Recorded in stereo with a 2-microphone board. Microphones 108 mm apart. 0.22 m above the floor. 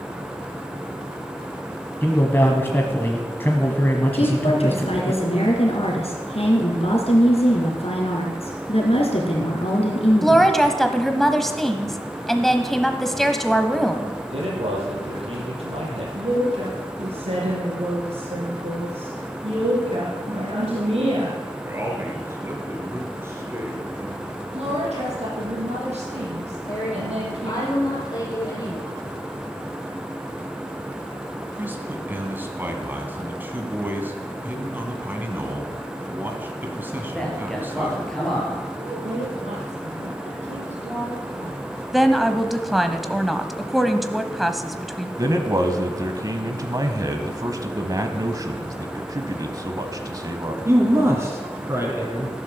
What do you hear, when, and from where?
2.0 s a man speaking: 20° left (ahead or behind), 1.4 m
4.1 s a woman speaking: 65° left (ahead or behind), 2.5 m
10.2 s a woman speaking: 5° left (ahead or behind), 1.2 m
14.3 s a man speaking: 60° right (ahead or behind), 7 m
16.1 s a woman speaking: 70° right (ahead or behind), 3.5 m
21.6 s a man speaking: 20° right (ahead or behind), 4 m
24.5 s a woman speaking: 70° right (ahead or behind), 8 m
26.7 s a woman speaking: 35° left (ahead or behind), 6 m
31.6 s a man speaking: 20° right (ahead or behind), 2 m
37.1 s a man speaking: 5° left (ahead or behind), 4.5 m
38.8 s a woman speaking: 80° right, 7.5 m
41.9 s a woman speaking: centre (ahead or behind), 1.0 m
45.2 s a man speaking: 35° right (ahead or behind), 1.1 m
50.6 s a man speaking: 25° right (ahead or behind), 2.0 m